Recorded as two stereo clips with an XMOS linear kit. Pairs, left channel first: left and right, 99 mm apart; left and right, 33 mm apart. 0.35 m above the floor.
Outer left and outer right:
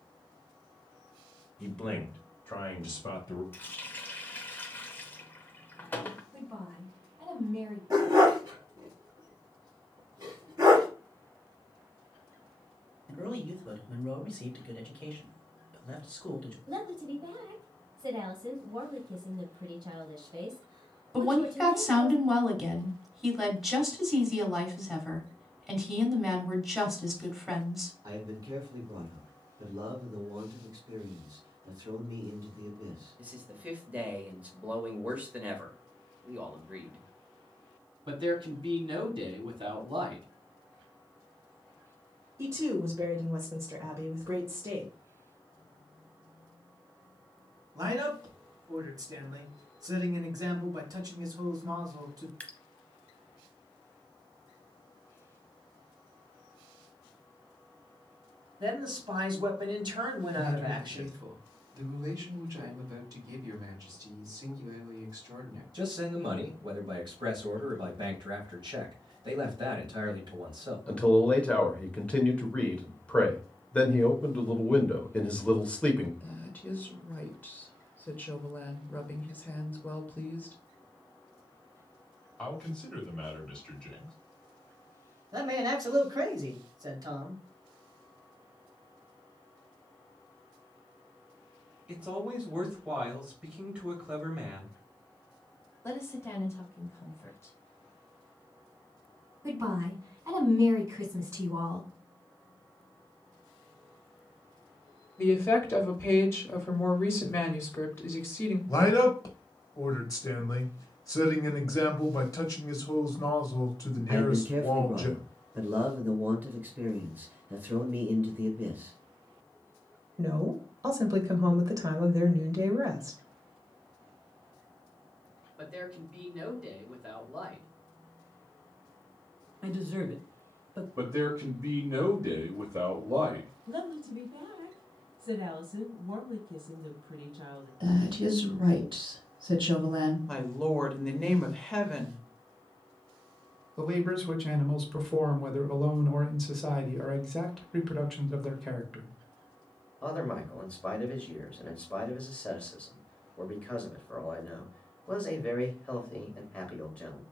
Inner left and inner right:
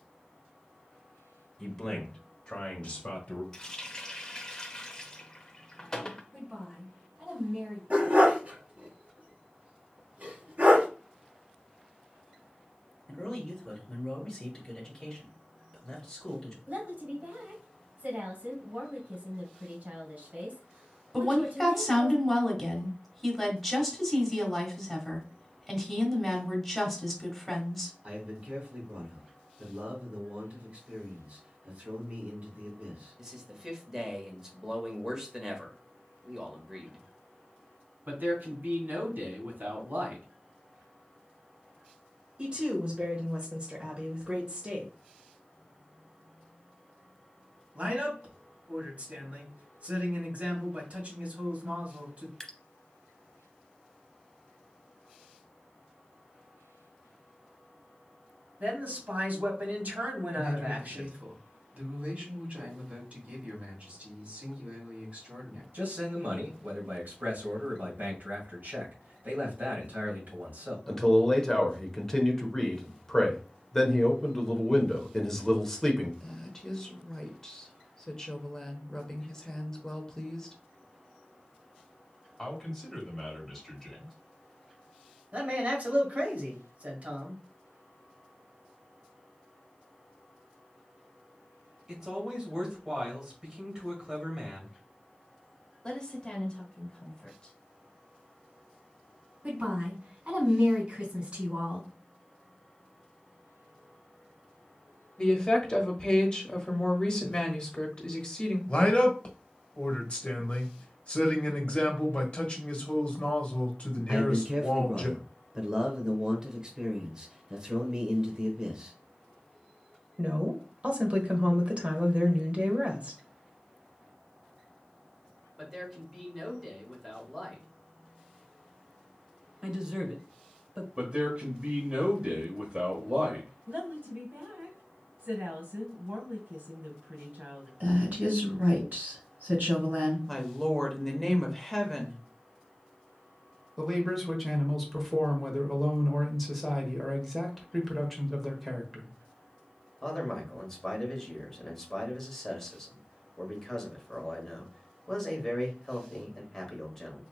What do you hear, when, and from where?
1.6 s a man speaking: 5° left (ahead or behind), 1.1 m; by 3.4 s 35° left (ahead or behind), 1.7 m
3.5 s a running tap: 20° left (ahead or behind), 0.7 m
6.3 s a woman speaking: 20° right (ahead or behind), 1.7 m
7.9 s a dog barking: 45° right (ahead or behind), 2 m
13.1 s a man speaking: 15° left (ahead or behind), 1.2 m
16.7 s a woman speaking: 50° right (ahead or behind), 2 m
21.1 s a woman speaking: centre (ahead or behind), 1.4 m
28.0 s a man speaking: 40° right (ahead or behind), 2.5 m
33.2 s a man speaking: 15° right (ahead or behind), 1.1 m
38.1 s a man speaking: 70° right (ahead or behind), 2.5 m
42.4 s a woman speaking: 35° right (ahead or behind), 1.0 m
47.8 s a man speaking: 45° right (ahead or behind), 2.5 m
52.4 s dripping: 15° left (ahead or behind), 0.7 m
58.6 s a woman speaking: 60° right (ahead or behind), 2 m
60.3 s a man speaking: 45° right (ahead or behind), 2.5 m
65.7 s a man speaking: 55° right (ahead or behind), 2.5 m
70.9 s a man speaking: 15° left (ahead or behind), 0.9 m
76.2 s a woman speaking: 20° left (ahead or behind), 0.9 m
82.4 s a man speaking: 10° left (ahead or behind), 1.9 m
85.3 s a man speaking: 45° right (ahead or behind), 1.9 m
91.9 s a man speaking: 15° right (ahead or behind), 2 m
95.8 s a woman speaking: 30° left (ahead or behind), 1.5 m
99.4 s a woman speaking: 35° right (ahead or behind), 3 m
105.2 s a woman speaking: 30° left (ahead or behind), 1.2 m
108.7 s a man speaking: 40° left (ahead or behind), 1.4 m
114.1 s a man speaking: 20° right (ahead or behind), 0.9 m
120.2 s a woman speaking: 40° right (ahead or behind), 1.1 m
125.6 s a man speaking: 10° right (ahead or behind), 1.5 m
129.6 s a man speaking: 20° right (ahead or behind), 1.1 m
131.0 s a man speaking: 35° right (ahead or behind), 1.1 m
133.7 s a woman speaking: 60° right (ahead or behind), 2 m
137.8 s a woman speaking: 60° right (ahead or behind), 2.5 m
140.3 s a woman speaking: 5° left (ahead or behind), 0.9 m
143.8 s a man speaking: centre (ahead or behind), 1.2 m
150.0 s a man speaking: 15° left (ahead or behind), 1.3 m